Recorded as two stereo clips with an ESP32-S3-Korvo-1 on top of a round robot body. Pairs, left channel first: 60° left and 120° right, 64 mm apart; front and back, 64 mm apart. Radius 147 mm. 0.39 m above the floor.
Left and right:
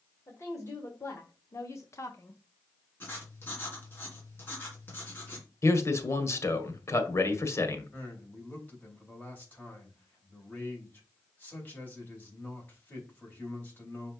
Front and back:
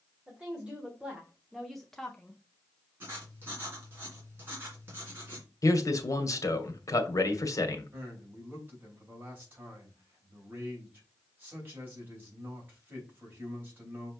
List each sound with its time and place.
0.3 s a woman speaking: 110° left, 1.8 m; by 2.4 s 65° left, 1.0 m
3.0 s writing: 120° left, 2.5 m
5.6 s a man speaking: 25° left, 1.6 m
7.9 s a man speaking: 120° left, 3.5 m